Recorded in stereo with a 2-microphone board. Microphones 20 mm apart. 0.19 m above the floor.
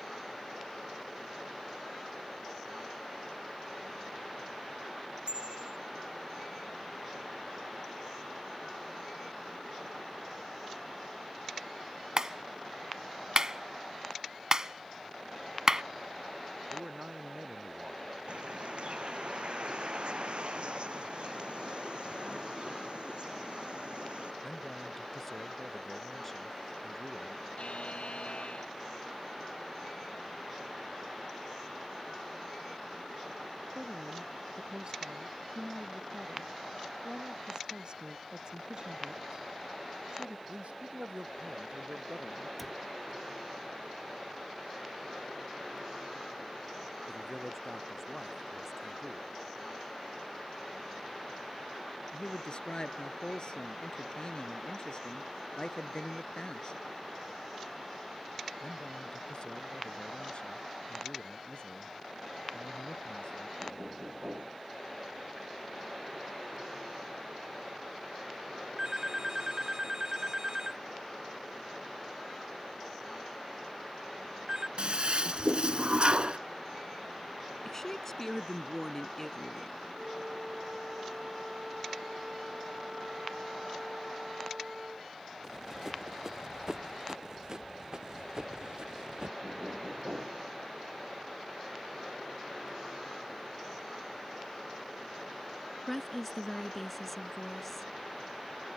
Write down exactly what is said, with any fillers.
Speaking of your parent and your brother, the village doctor's wife was taboo. He would describe how wholesome, entertaining, and interesting life had been in the past. One bond to preserve by the very nature and do without misery, and even with misery. Shakespeare had been born in Italy. Breath is the very basis of voice.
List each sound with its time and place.
5.3 s a bicycle bell: 50° right (ahead or behind)
12.2 s a clap: 40° right (ahead or behind)
16.7 s a man speaking: 50° right (ahead or behind)
18.3 s a bird: 55° right (ahead or behind)
24.4 s a man speaking: 5° left (ahead or behind)
27.6 s a buzzer: 70° left (ahead or behind)
33.8 s a woman speaking: 50° right (ahead or behind)
40.5 s a man speaking: 80° right
42.6 s a cupboard door: 5° left (ahead or behind)
47.1 s a man speaking: 10° right (ahead or behind)
52.1 s a man speaking: 55° left (ahead or behind)
58.6 s a man speaking: 60° left (ahead or behind)
63.6 s knocking: 80° right
68.8 s a phone ringing: 45° right (ahead or behind)
74.8 s a toilet flushing: 65° right (ahead or behind)
77.6 s a woman speaking: 25° left (ahead or behind)
80.0 s a flute: 15° right (ahead or behind)
85.4 s running footsteps: 10° right (ahead or behind); by 89.3 s 35° right (ahead or behind)
89.4 s knocking: 65° right (ahead or behind)
95.9 s a woman speaking: centre (ahead or behind)